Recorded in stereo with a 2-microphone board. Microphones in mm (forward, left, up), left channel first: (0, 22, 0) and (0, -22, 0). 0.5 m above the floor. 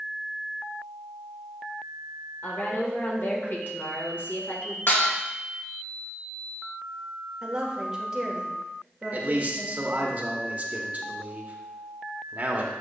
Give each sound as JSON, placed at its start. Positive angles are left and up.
{"t": 2.4, "sound": "a woman speaking", "side_deg": 50, "distance_m": 1.5}
{"t": 4.9, "sound": "dishes clattering", "side_deg": 60, "distance_m": 1.3}
{"t": 7.4, "sound": "a woman speaking", "side_deg": -15, "distance_m": 1.5}
{"t": 9.1, "sound": "a man speaking", "side_deg": -35, "distance_m": 1.2}